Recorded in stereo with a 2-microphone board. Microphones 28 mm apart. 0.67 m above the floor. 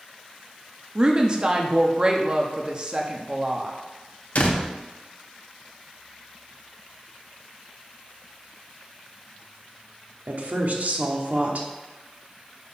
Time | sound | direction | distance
0.9 | a woman speaking | 30° right (ahead or behind) | 0.8 m
4.3 | a door slam | 60° left (ahead or behind) | 0.9 m
10.3 | a woman speaking | 65° right (ahead or behind) | 1.1 m